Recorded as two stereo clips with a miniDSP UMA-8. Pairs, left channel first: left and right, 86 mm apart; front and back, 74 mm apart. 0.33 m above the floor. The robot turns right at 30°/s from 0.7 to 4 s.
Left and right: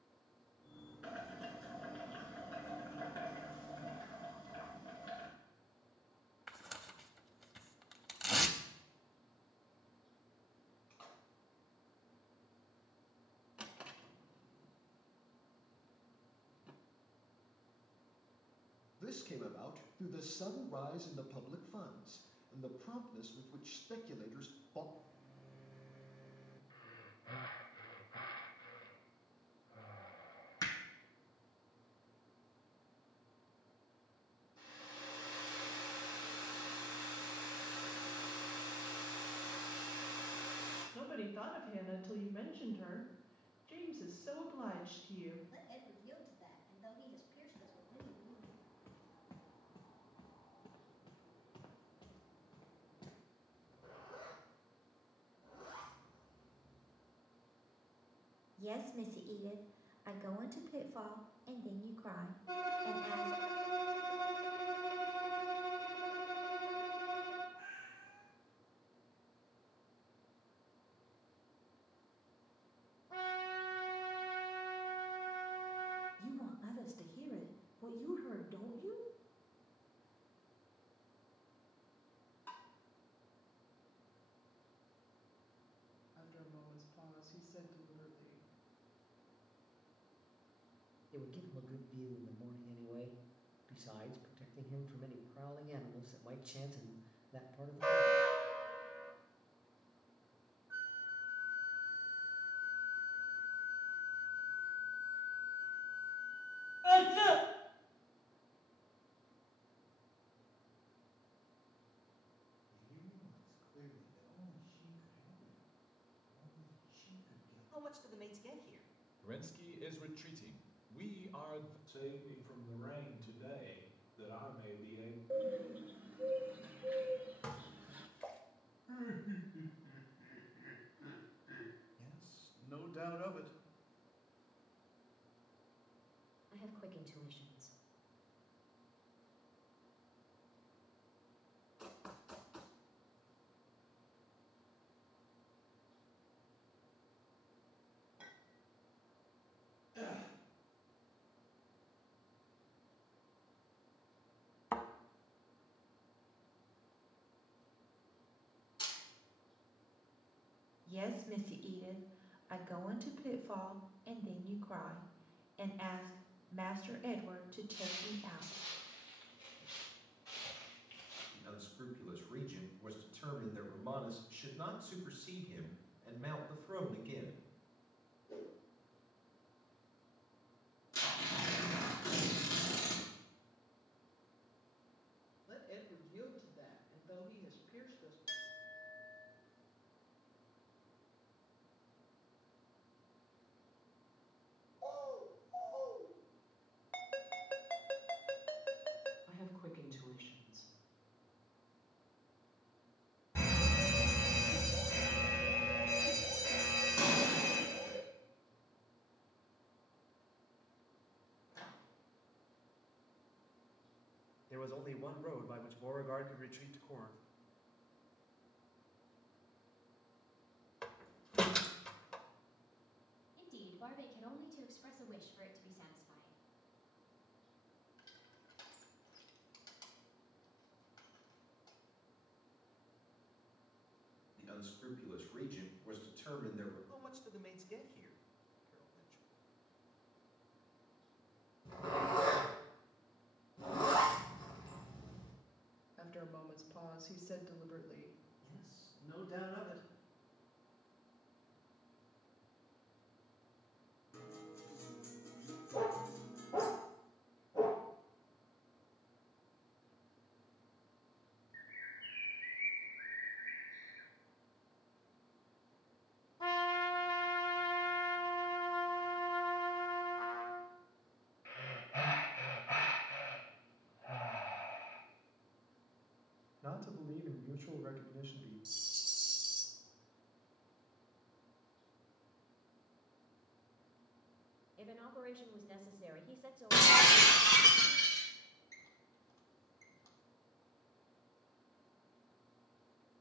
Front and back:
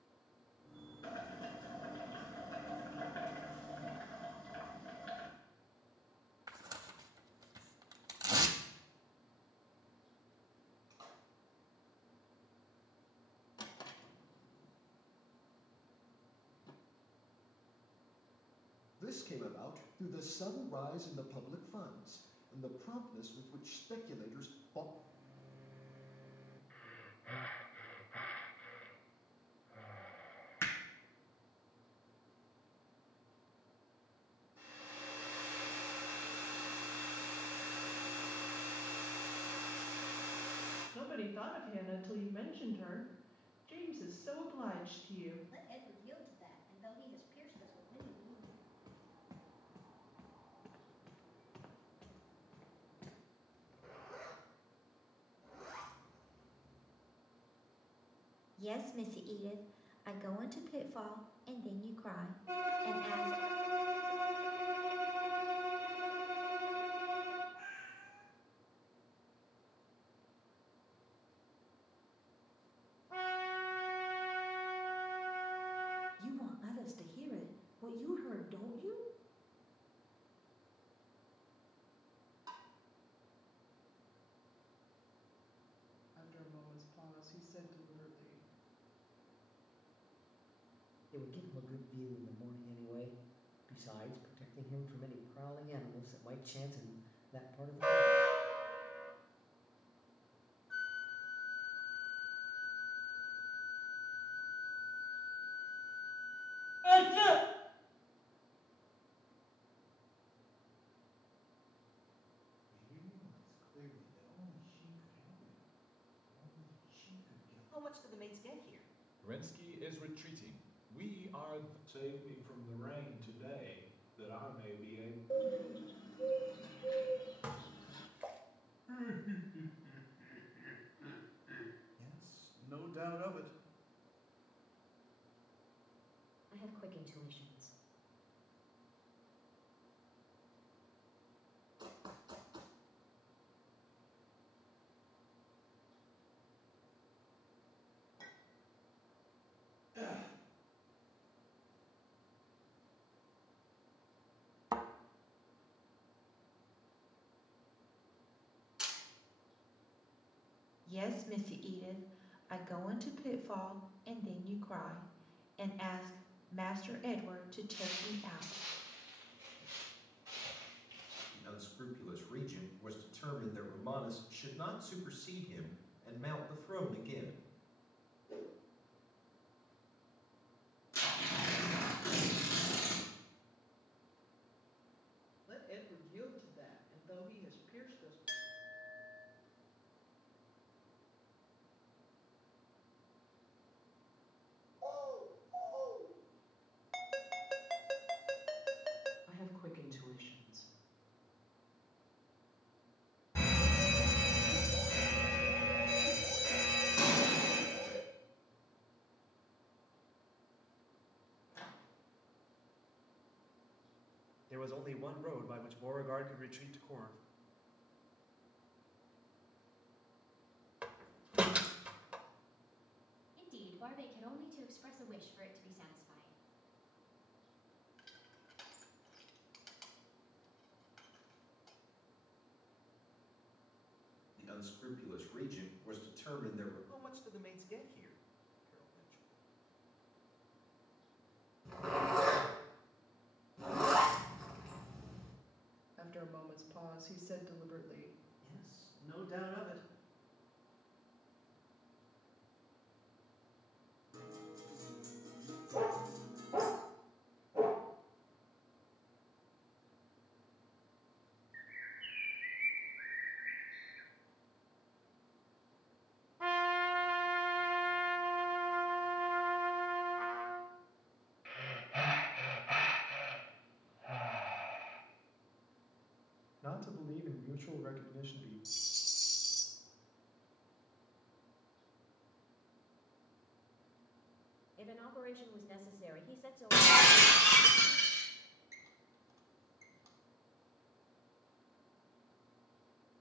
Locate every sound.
1.0 s boiling: 15° right, 2.5 m; by 5.3 s 75° left, 2.5 m
6.5 s tearing paper: straight behind, 0.6 m
10.9 s a splash: 155° left, 2 m
13.6 s a drawer: 15° right, 0.7 m
19.0 s a man speaking: 15° left, 1.2 m
24.9 s a microwave: 165° left, 0.9 m
26.7 s breathing: 70° left, 0.5 m
30.6 s hammering: 55° left, 1.0 m
34.6 s a hair dryer: 120° left, 3.5 m
40.9 s a woman speaking: 40° left, 1.5 m
45.5 s a woman speaking: 55° left, 2.5 m
47.5 s footsteps: 170° left, 1.7 m; by 53.2 s 65° left, 2 m
53.5 s a zipper: 85° left, 1.8 m
58.6 s a woman speaking: 80° right, 1.0 m
62.5 s a violin: 130° left, 1.1 m
67.5 s a cat meowing: 80° left, 3 m
73.1 s a trumpet: 50° left, 2.5 m
76.2 s a woman speaking: 90° left, 1.6 m
82.5 s tapping: 155° left, 1.1 m
86.2 s a woman speaking: 40° left, 3 m
91.1 s a man speaking: 25° right, 1.0 m
97.8 s an alarm: 155° left, 1.6 m
100.7 s a flute: 80° right, 0.6 m
106.8 s a scream: 55° left, 2 m
112.7 s a man speaking: 90° left, 4 m
117.7 s a man speaking: straight ahead, 1.3 m
119.2 s a man speaking: 150° left, 0.8 m
121.9 s a man speaking: 70° left, 3.5 m
125.3 s a bird: 20° right, 0.8 m
127.4 s dishes clattering: 145° left, 0.7 m
128.9 s laughter: 65° left, 1.9 m
132.0 s a man speaking: 155° left, 1.1 m
136.5 s a woman speaking: 160° right, 1.4 m
141.8 s running footsteps: straight behind, 1.6 m
148.2 s a clink: 15° right, 1.0 m
149.9 s a gasp: 130° left, 3.5 m
154.7 s a thud: 155° left, 0.6 m
158.8 s a camera shutter: 100° left, 1.1 m
160.9 s a woman speaking: 65° right, 1.0 m
167.7 s footsteps: 75° left, 2.5 m; by 171.2 s 145° left, 4.5 m
171.3 s a man speaking: 25° right, 1.5 m
178.3 s a whoosh: 45° left, 4 m
180.9 s tearing paper: 45° left, 3 m
185.5 s a woman speaking: 55° left, 3.5 m
188.3 s a clink: 110° left, 1.4 m
194.8 s a bird: 135° left, 4.5 m
196.9 s a ringtone: 85° left, 0.5 m
199.3 s a woman speaking: 35° left, 2.5 m
203.3 s a fire alarm: 40° left, 3.5 m
207.0 s a pop: 35° left, 2.5 m
211.5 s a microwave: 50° left, 1.5 m
214.5 s a man speaking: 115° left, 0.9 m
220.8 s a door slam: 150° left, 0.6 m
223.4 s a woman speaking: 115° left, 2 m
228.0 s crushing: 90° left, 1.0 m
234.4 s a man speaking: 25° left, 2.5 m
236.9 s a man speaking: 20° left, 1.0 m
241.7 s a zipper: 85° left, 2.0 m
246.0 s a woman speaking: 145° left, 0.9 m
248.4 s a man speaking: 70° left, 3.5 m
254.1 s a guitar: 150° left, 1.9 m
255.7 s a dog barking: 125° left, 2 m
261.5 s a bird: 110° left, 0.5 m
266.4 s a trumpet: 110° left, 0.9 m
271.4 s breathing: 90° left, 1.0 m
276.6 s a man speaking: 45° right, 1.1 m
278.6 s a rattle: 90° right, 0.7 m
284.8 s a woman speaking: 30° right, 1.0 m
286.7 s breaking glass: 50° left, 1.9 m
288.7 s a squeak: 140° left, 1.1 m